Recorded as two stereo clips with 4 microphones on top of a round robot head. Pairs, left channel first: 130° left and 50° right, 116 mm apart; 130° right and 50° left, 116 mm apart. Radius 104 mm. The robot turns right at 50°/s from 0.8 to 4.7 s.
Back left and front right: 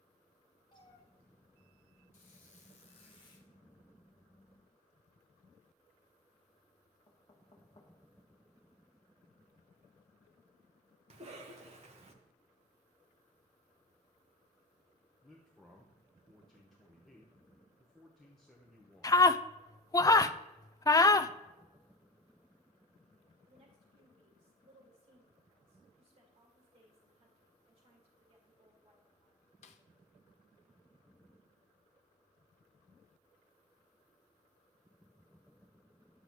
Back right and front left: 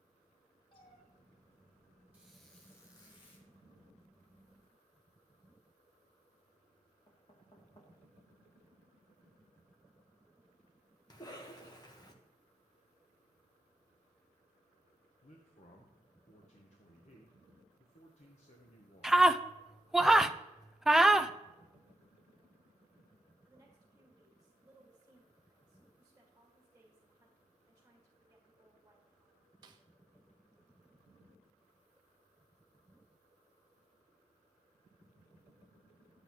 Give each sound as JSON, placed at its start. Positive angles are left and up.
{"t": 0.7, "sound": "a cat meowing", "azimuth_deg": -175, "distance_m": 1.6}
{"t": 2.1, "sound": "a squeak", "azimuth_deg": 130, "distance_m": 1.3}
{"t": 7.1, "sound": "knocking", "azimuth_deg": -175, "distance_m": 1.4}
{"t": 11.1, "sound": "a cough", "azimuth_deg": -75, "distance_m": 1.3}
{"t": 15.2, "sound": "a man speaking", "azimuth_deg": -140, "distance_m": 1.1}
{"t": 19.0, "sound": "a scream", "azimuth_deg": 135, "distance_m": 0.5}
{"t": 23.4, "sound": "a woman speaking", "azimuth_deg": -30, "distance_m": 2.0}
{"t": 29.6, "sound": "a snare drum", "azimuth_deg": 105, "distance_m": 0.5}